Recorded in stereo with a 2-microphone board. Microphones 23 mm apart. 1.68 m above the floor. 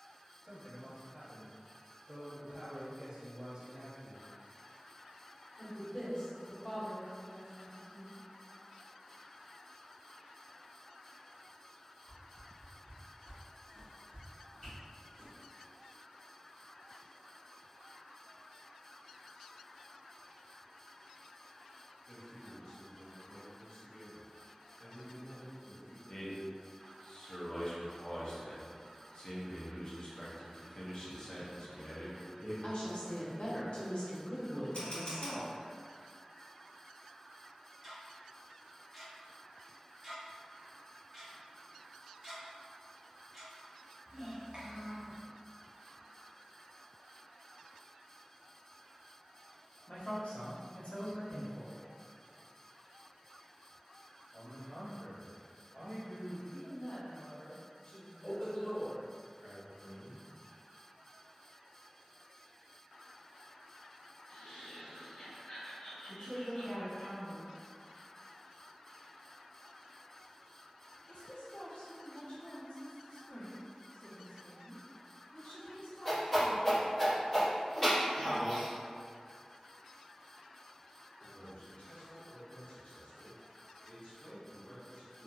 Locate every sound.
0.4 s a man speaking: 40° right (ahead or behind), 0.9 m
5.6 s a woman speaking: 35° left (ahead or behind), 1.3 m
12.1 s a whoosh: 45° left (ahead or behind), 1.8 m
22.1 s a man speaking: 30° left (ahead or behind), 0.8 m
26.1 s a man speaking: 35° left (ahead or behind), 0.7 m
32.6 s a woman speaking: 60° left (ahead or behind), 0.8 m
34.7 s a camera shutter: 75° left (ahead or behind), 1.2 m
37.8 s ticking: 5° right (ahead or behind), 1.3 m
44.1 s a child speaking: 55° right (ahead or behind), 0.9 m
49.9 s a man speaking: 60° left (ahead or behind), 0.8 m
54.3 s a man speaking: 60° left (ahead or behind), 1.9 m
56.5 s a woman speaking: 55° left (ahead or behind), 0.7 m
58.2 s a man speaking: 55° left (ahead or behind), 1.2 m
64.3 s laughter: 55° left (ahead or behind), 1.7 m
66.1 s a woman speaking: 50° left (ahead or behind), 1.6 m
71.1 s a woman speaking: 65° left (ahead or behind), 1.1 m
76.0 s a whoosh: 20° left (ahead or behind), 1.3 m
81.2 s a man speaking: 85° left, 0.9 m